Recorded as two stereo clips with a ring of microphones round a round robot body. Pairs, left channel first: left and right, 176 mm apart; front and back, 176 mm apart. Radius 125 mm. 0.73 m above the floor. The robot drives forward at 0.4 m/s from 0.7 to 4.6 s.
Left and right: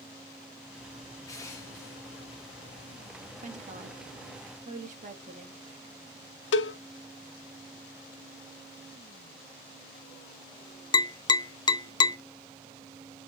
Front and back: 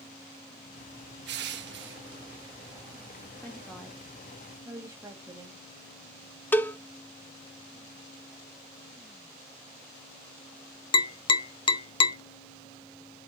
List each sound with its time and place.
1.3 s crushing: 165° left, 0.6 m; by 2.2 s 170° left, 1.0 m
3.4 s a woman speaking: 80° right, 1.3 m; by 5.6 s 110° right, 1.3 m
6.5 s a cowbell: 80° left, 0.7 m
10.9 s tapping: 40° left, 0.9 m